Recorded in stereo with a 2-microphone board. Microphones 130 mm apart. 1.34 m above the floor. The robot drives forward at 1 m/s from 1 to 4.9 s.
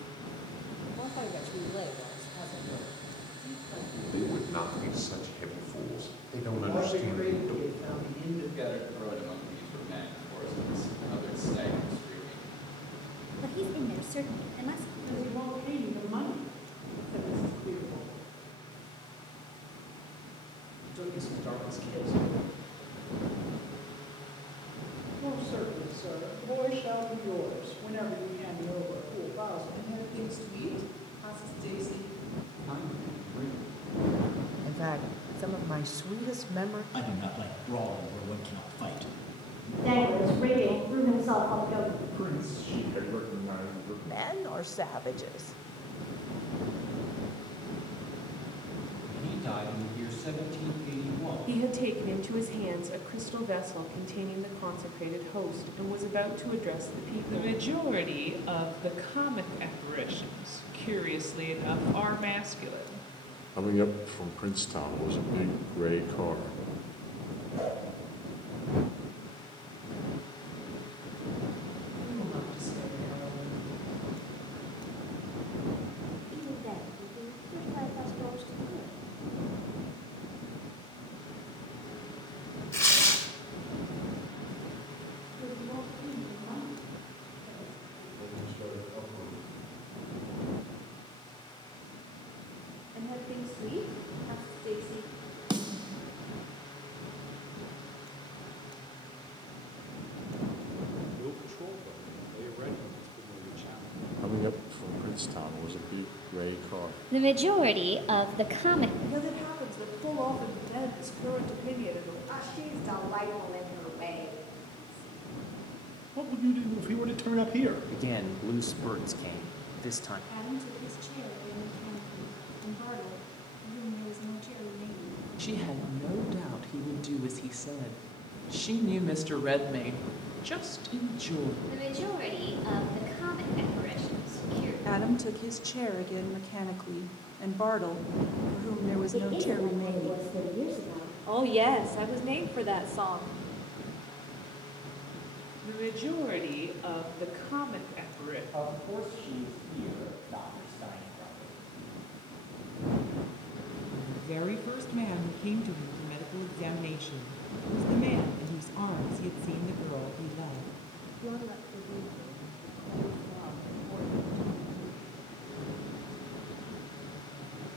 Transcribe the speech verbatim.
They would not be such heavy fools. They don't understand. They found the end of together to throw it among these were men, horses, others staggering, screaming. But he's in there, certainly. There must be. Because he won't pay you the money, said Missus Clearbowl. Don't get some Darwin's kids. Most certainly, sir. The boy shall be yours whenever you hand me over a full thousand. And have things to eat? Asked Daisy. In fact, some of my sweetest memories. I do not like brawling where one cannot fight. Danglers, radiant, threw himself on the goat. Prince, she had recognized the men are savages. And he died in the year seventeen eighty-one. He had taken into his hands a crystal vessel containing the consecrated host and was about to address the people. The majority of the comic apparitions, curiously enough, are masculine. Coming up from Princetown was a big gray car. Even then, thirty-five thousand dollars to the good. And have things to eat? Asked Stacy. No patrol boat. They are ready. Coming up from Princetown was a big gray car. The majority of the comic. Because it happens that full often then is current opinion. Ah, she's delightful in her way. What would you do if he were to turn up here? Again, blue spurts came. This time. Adam took his chair in the canopy and Bartle, even there was no chair remaining. She had no doubt he would do as he said. She knew Mister Redmayne just enjoyed. The majority of the comic apparitions here. Adam took his chair again mechanically, and Bartle, for whom there was no chair remaining. It was thirty years ago. Oh yes, I was named for that song. The majority of the comic apparition. Of course she is here, Doctor Steinkrupper. The very first man who came to him for medical examination was the man in whose arms he had seen the girl he loved. Your luck for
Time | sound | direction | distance
1.0 | a man speaking | 65° left (ahead or behind) | 1.1 m
3.9 | a man speaking | 40° left (ahead or behind) | 2 m
6.5 | a man speaking | 85° right | 7.5 m
8.6 | a man speaking | 10° right (ahead or behind) | 9 m
13.4 | a woman speaking | 70° right (ahead or behind) | 1.6 m
15.0 | a woman speaking | 70° right (ahead or behind) | 2 m
20.9 | a man speaking | centre (ahead or behind) | 8 m
25.2 | a woman speaking | 85° right | 4.5 m
29.8 | a woman speaking | 35° left (ahead or behind) | 5.5 m
32.5 | a man speaking | 75° right (ahead or behind) | 5 m
34.6 | a woman speaking | 25° right (ahead or behind) | 0.9 m
36.9 | a man speaking | 45° left (ahead or behind) | 2.5 m
39.8 | a woman speaking | 65° right (ahead or behind) | 3 m
42.0 | a man speaking | 50° right (ahead or behind) | 2 m
44.0 | a woman speaking | 25° left (ahead or behind) | 0.6 m
49.1 | a man speaking | centre (ahead or behind) | 8.5 m
51.5 | a woman speaking | 85° right | 1.3 m
57.3 | a woman speaking | 65° right (ahead or behind) | 1.2 m
63.6 | a man speaking | 35° left (ahead or behind) | 1.1 m
67.5 | a whoosh | 50° right (ahead or behind) | 7 m
72.0 | a woman speaking | 65° right (ahead or behind) | 7.5 m
76.3 | a woman speaking | 60° right (ahead or behind) | 1.4 m
82.7 | tearing paper | 20° left (ahead or behind) | 2 m
85.3 | a woman speaking | 55° right (ahead or behind) | 3.5 m
88.2 | a man speaking | 55° right (ahead or behind) | 6 m
93.0 | a woman speaking | 70° right (ahead or behind) | 1.5 m
95.5 | a snare drum | 35° right (ahead or behind) | 0.7 m
101.1 | a man speaking | 60° right (ahead or behind) | 1.6 m
104.2 | a man speaking | 35° right (ahead or behind) | 0.6 m
107.1 | a woman speaking | 55° right (ahead or behind) | 0.6 m
109.0 | a woman speaking | 70° right (ahead or behind) | 2.5 m
112.3 | a woman speaking | 80° right | 4 m
116.2 | a man speaking | 80° right | 1.3 m
117.9 | a man speaking | 25° left (ahead or behind) | 0.7 m
120.3 | a woman speaking | 50° left (ahead or behind) | 2.5 m
125.4 | a woman speaking | centre (ahead or behind) | 1.3 m
131.7 | a woman speaking | 70° right (ahead or behind) | 3.5 m
134.8 | a woman speaking | 25° left (ahead or behind) | 0.8 m
139.1 | a woman speaking | 40° right (ahead or behind) | 2 m
141.3 | a woman speaking | 50° right (ahead or behind) | 0.9 m
145.6 | a woman speaking | 75° right (ahead or behind) | 2 m
148.5 | a man speaking | 45° right (ahead or behind) | 2 m
153.9 | a woman speaking | 65° left (ahead or behind) | 1.2 m
160.9 | a woman speaking | 70° right (ahead or behind) | 2 m